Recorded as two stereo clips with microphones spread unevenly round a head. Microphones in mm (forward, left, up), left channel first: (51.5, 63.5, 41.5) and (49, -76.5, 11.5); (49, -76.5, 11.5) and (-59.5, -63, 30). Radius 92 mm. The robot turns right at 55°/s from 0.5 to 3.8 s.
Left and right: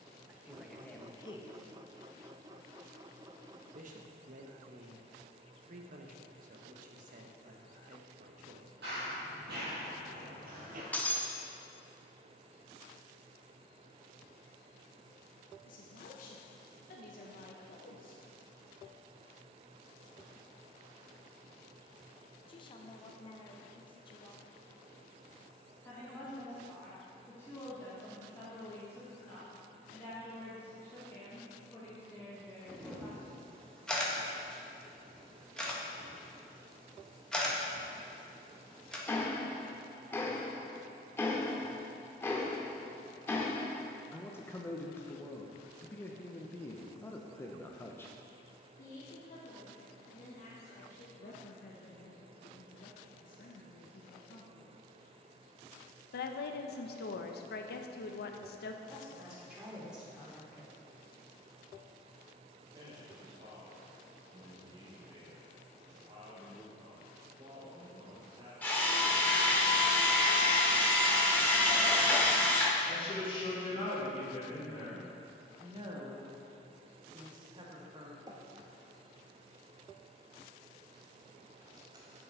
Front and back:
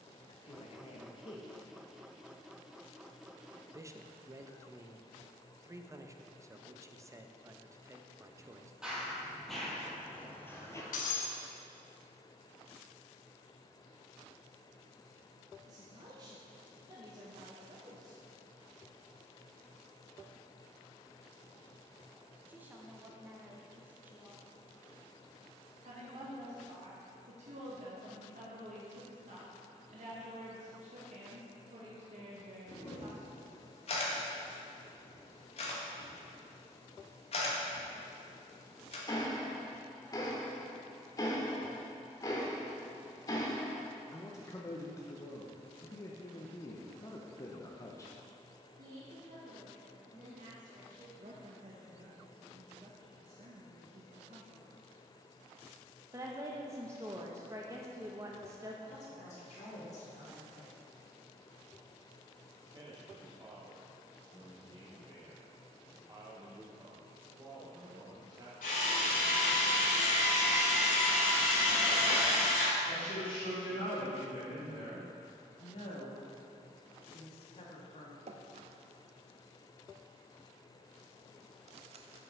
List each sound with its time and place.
0.3 s a man speaking: 15° right, 1.2 m; by 1.6 s 40° left, 1.2 m
3.7 s a man speaking: 125° right, 0.7 m; by 8.7 s 120° right, 0.7 m
8.8 s running footsteps: 110° right, 2 m; by 10.8 s 75° right, 1.4 m
10.9 s breaking glass: 15° left, 0.8 m
15.7 s a woman speaking: 110° left, 0.7 m
22.5 s a woman speaking: 95° left, 0.7 m
25.9 s a woman speaking: 170° left, 1.3 m
32.7 s a camera shutter: straight ahead, 1.4 m
39.1 s ticking: 55° left, 0.6 m
44.1 s a man speaking: 10° left, 0.6 m
48.8 s a woman speaking: 140° left, 2 m
51.2 s a woman speaking: 125° left, 0.7 m
56.1 s a woman speaking: 100° left, 0.6 m
58.9 s a woman speaking: 5° right, 2.5 m
62.6 s a man speaking: 135° right, 1.1 m
68.6 s a drill: 15° left, 1.2 m
72.9 s a man speaking: 35° left, 1.9 m
75.6 s a woman speaking: 35° right, 1.4 m
78.3 s dripping: 160° right, 0.5 m